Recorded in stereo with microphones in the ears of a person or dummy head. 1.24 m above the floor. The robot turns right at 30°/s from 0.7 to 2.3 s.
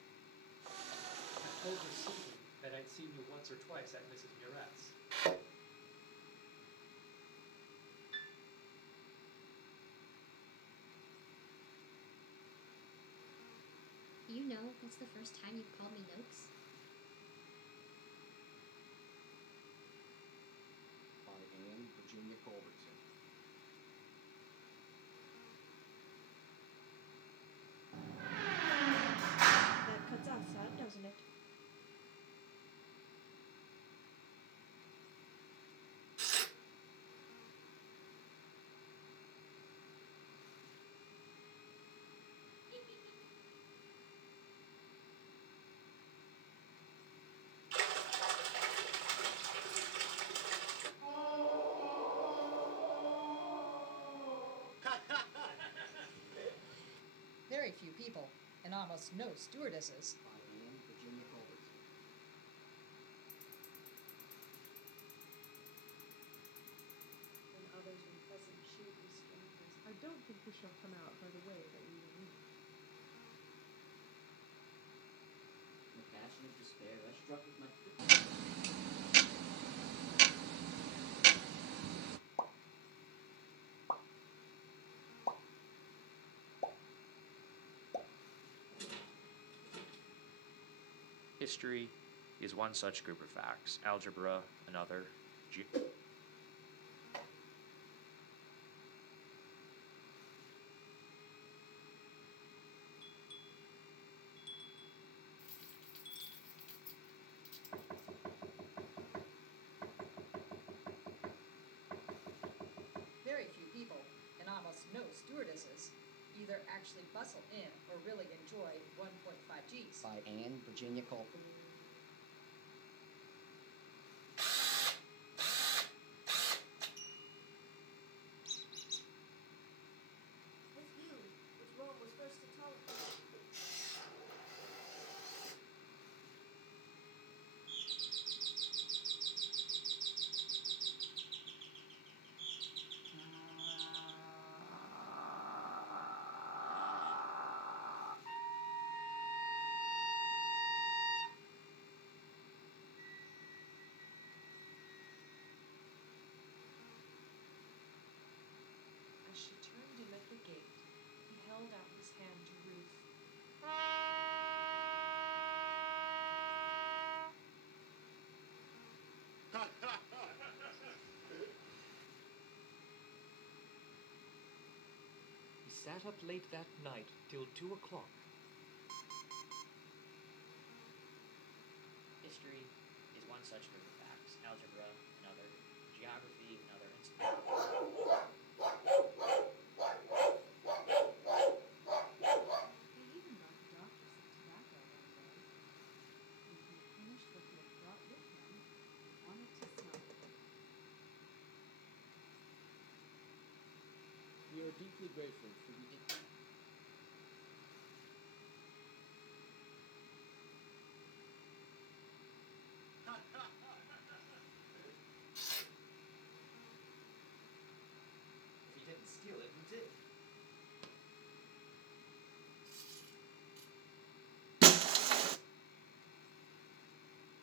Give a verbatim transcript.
I told the Susan that I'd seen you once or twice at Missus Murat's. You know that's the first time you've called me Noakes? By Anne Virginia Culbertson. That cuts outside, doesn't it? Very few people, and almost no stewardesses. By Anne Virginia Culbertson. When others were present, she would be strangers. I don't think we shall come out by the way that we were in. In a passion of despair, I struck with my foot. History is one such group of facts, algebra another. Ge Very few people, and almost no stewardesses, either actually bustle in or really enjoy one point five Gs. By Anne Virginia Culbertson. With you, which Rome was first to tolerate. As she turned in at the gate, he held out his hand to Ruth. He sat up late that night till two o'clock. History is one such group of facts, algebra another, geography another, and we are deeply grateful for the... If he didn't steal it, who did?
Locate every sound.
1.4 s a man speaking: 45° left (ahead or behind), 2 m; by 5.0 s 20° left (ahead or behind), 2 m
5.1 s a thud: 25° right (ahead or behind), 1.5 m
8.1 s a piano: 40° left (ahead or behind), 3.5 m
14.3 s a woman speaking: 45° left (ahead or behind), 0.7 m
21.3 s a man speaking: 20° left (ahead or behind), 1.5 m
27.9 s a door slam: 55° right (ahead or behind), 0.5 m
29.9 s a woman speaking: 35° left (ahead or behind), 0.5 m
36.2 s tearing paper: 75° right (ahead or behind), 1.5 m
42.7 s a giggle: 75° left (ahead or behind), 2.5 m
47.7 s a splash: 65° right (ahead or behind), 1.1 m
51.0 s a scream: 70° left (ahead or behind), 1.5 m
54.8 s laughter: 60° right (ahead or behind), 1.2 m
57.5 s a woman speaking: 30° right (ahead or behind), 0.8 m
60.2 s a man speaking: 90° left, 2 m
63.3 s ticking: 30° left (ahead or behind), 1.9 m
67.5 s a woman speaking: 15° left (ahead or behind), 3.5 m
69.8 s a woman speaking: 20° left (ahead or behind), 0.5 m
75.9 s a man speaking: 65° left (ahead or behind), 2.5 m
78.0 s ticking: 60° right (ahead or behind), 0.5 m
82.4 s a pop: 40° left (ahead or behind), 0.6 m
88.7 s a rattle: 55° left (ahead or behind), 3.5 m
91.4 s a man speaking: 75° right (ahead or behind), 0.5 m
95.7 s a whoosh: 55° left (ahead or behind), 1.0 m
97.1 s chopping: 35° left (ahead or behind), 3.5 m
103.0 s a bell: 70° left (ahead or behind), 0.8 m
105.4 s keys jangling: 40° left (ahead or behind), 1.5 m
107.7 s knocking: 15° left (ahead or behind), 4 m
113.2 s a woman speaking: 55° right (ahead or behind), 1.7 m
120.0 s a man speaking: 35° right (ahead or behind), 0.7 m
121.3 s a piano: 10° left (ahead or behind), 2 m
124.4 s a drill: 10° right (ahead or behind), 2 m
127.0 s a clink: 25° left (ahead or behind), 1.8 m
128.4 s a squeak: 25° left (ahead or behind), 2.5 m
130.7 s a woman speaking: 75° left (ahead or behind), 2.5 m
132.9 s a camera shutter: 35° left (ahead or behind), 2.0 m
137.7 s a doorbell: 5° left (ahead or behind), 3 m
143.1 s frying: 75° left (ahead or behind), 1.4 m
148.2 s a trumpet: 50° left (ahead or behind), 2.5 m
153.0 s a flute: 45° left (ahead or behind), 1.1 m
159.2 s a woman speaking: 65° right (ahead or behind), 1.5 m
163.6 s a trumpet: 20° right (ahead or behind), 0.5 m
169.5 s laughter: 60° right (ahead or behind), 0.8 m
175.7 s a man speaking: 5° left (ahead or behind), 0.8 m
178.9 s an alarm clock: 65° right (ahead or behind), 0.8 m
182.2 s a man speaking: 40° right (ahead or behind), 1.2 m
187.2 s a dog barking: 60° left (ahead or behind), 2.5 m
192.9 s a woman speaking: 15° left (ahead or behind), 1.2 m
199.5 s tapping: 40° right (ahead or behind), 1.4 m
204.5 s a man speaking: 30° left (ahead or behind), 0.7 m
206.1 s a clap: 50° left (ahead or behind), 1.7 m
213.0 s laughter: 50° right (ahead or behind), 1.7 m
215.3 s tearing paper: 45° left (ahead or behind), 2.5 m
218.7 s a man speaking: 80° left, 4 m
220.8 s a rattle: 80° right, 0.8 m
222.7 s a dropped coin: 10° right (ahead or behind), 1.3 m
224.6 s breaking glass: 25° right (ahead or behind), 0.5 m